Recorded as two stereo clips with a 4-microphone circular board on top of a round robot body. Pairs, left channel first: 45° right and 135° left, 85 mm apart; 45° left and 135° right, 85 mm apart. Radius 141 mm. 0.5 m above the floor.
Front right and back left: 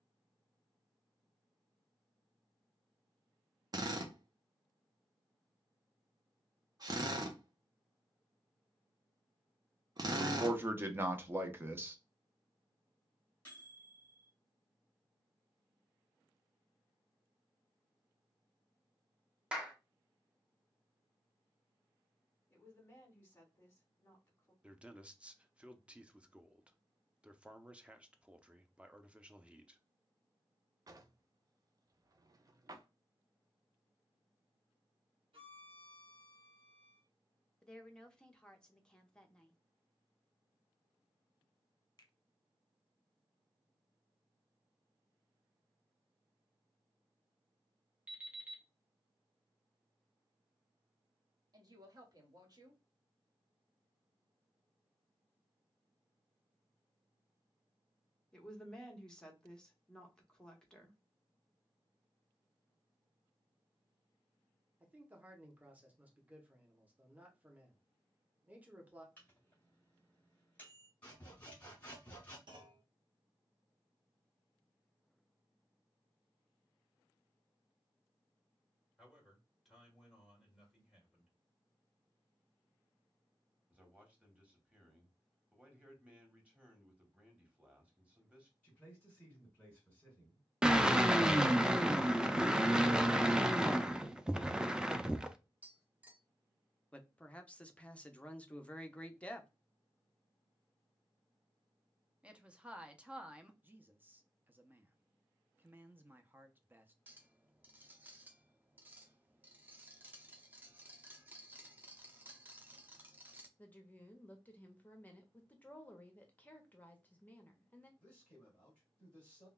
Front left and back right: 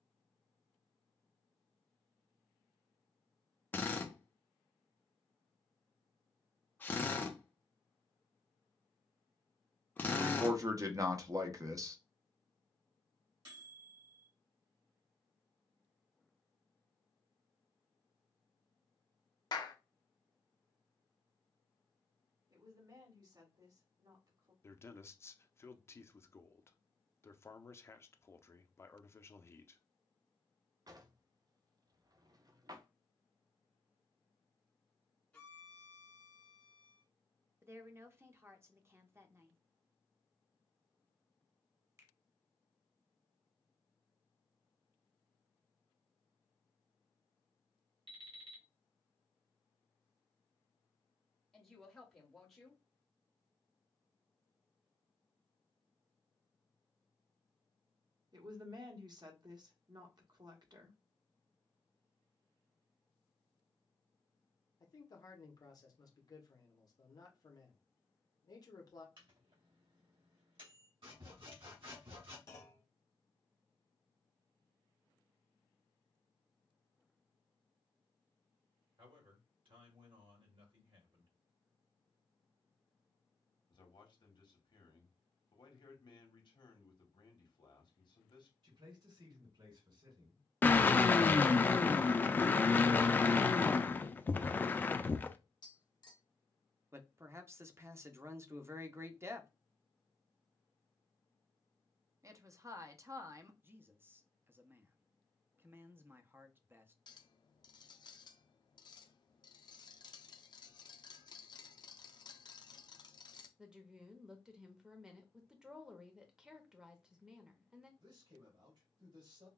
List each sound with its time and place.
3.7 s a drill: 110° left, 0.9 m
10.1 s a man speaking: 170° right, 0.9 m
13.4 s a microwave: 115° right, 2 m
19.5 s a clap: 60° left, 1.1 m
22.5 s a woman speaking: 105° right, 2 m
24.6 s a man speaking: 70° left, 0.7 m
30.9 s a drawer: straight behind, 0.5 m
35.3 s a violin: 120° left, 1.4 m
37.6 s a woman speaking: 115° right, 1.0 m
42.0 s a finger snap: 80° right, 1.1 m
48.1 s an alarm clock: 150° right, 1.2 m
51.5 s a woman speaking: 135° left, 1.6 m
58.3 s a woman speaking: 125° right, 1.3 m
64.8 s a man speaking: 65° left, 1.1 m
69.2 s a microwave: 115° right, 1.9 m
71.0 s sawing: 115° right, 2 m
72.5 s a clunk: 100° left, 1.1 m
79.0 s a man speaking: 135° right, 2.5 m
83.7 s a man speaking: 60° left, 1.7 m
88.6 s a man speaking: 115° right, 3.5 m
90.6 s a drill: 70° left, 0.6 m
95.6 s tapping: 65° left, 1.0 m
96.9 s a man speaking: 110° right, 0.8 m
102.2 s a woman speaking: 155° right, 0.8 m
103.6 s a man speaking: 175° right, 0.8 m
107.1 s a clink: 70° left, 0.6 m
113.6 s a woman speaking: 70° right, 0.9 m
118.0 s a man speaking: 120° right, 2.5 m